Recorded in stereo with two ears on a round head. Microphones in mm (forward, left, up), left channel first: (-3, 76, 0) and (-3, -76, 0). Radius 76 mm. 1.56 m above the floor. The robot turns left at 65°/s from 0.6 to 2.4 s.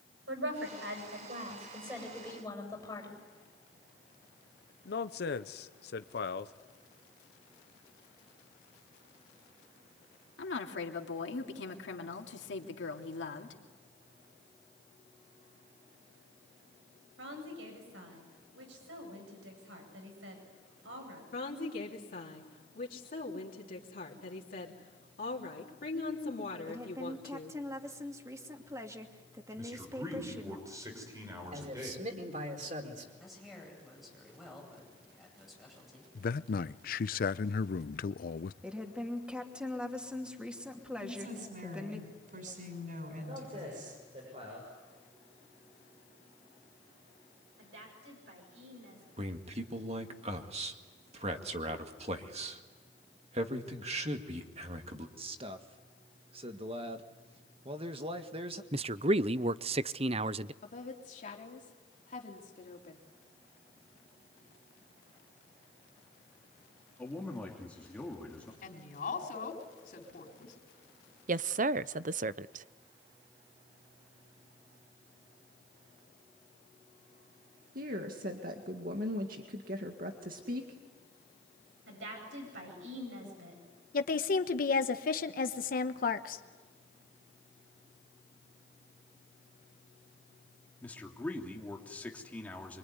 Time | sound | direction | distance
0.3 | a woman speaking | 80° right | 7 m
4.8 | a man speaking | 65° left (ahead or behind) | 0.8 m
10.4 | a woman speaking | 75° left (ahead or behind) | 2.5 m
17.2 | a woman speaking | 85° right | 8 m
21.3 | a woman speaking | 55° left (ahead or behind) | 3.5 m
26.7 | a woman speaking | 20° right (ahead or behind) | 2.5 m
29.6 | a man speaking | 20° right (ahead or behind) | 6.5 m
31.5 | a man speaking | 45° right (ahead or behind) | 4.5 m
33.2 | a man speaking | centre (ahead or behind) | 9.5 m
36.1 | a man speaking | 55° left (ahead or behind) | 0.6 m
38.6 | a woman speaking | 5° right (ahead or behind) | 2.5 m
41.0 | a woman speaking | 55° right (ahead or behind) | 6.5 m
43.2 | a man speaking | 35° right (ahead or behind) | 7 m
47.6 | a woman speaking | 80° right | 7 m
49.2 | a man speaking | 40° right (ahead or behind) | 2 m
55.2 | a man speaking | 35° right (ahead or behind) | 1.8 m
58.7 | a man speaking | 35° right (ahead or behind) | 0.6 m
60.6 | a woman speaking | 45° left (ahead or behind) | 3.5 m
67.0 | a man speaking | 10° left (ahead or behind) | 3 m
68.6 | a woman speaking | 55° left (ahead or behind) | 4.5 m
71.3 | a woman speaking | 50° right (ahead or behind) | 0.6 m
77.8 | a woman speaking | 55° right (ahead or behind) | 2 m
81.9 | a woman speaking | 85° right | 8.5 m
83.9 | a woman speaking | 55° left (ahead or behind) | 1.0 m
90.8 | a man speaking | 10° left (ahead or behind) | 3 m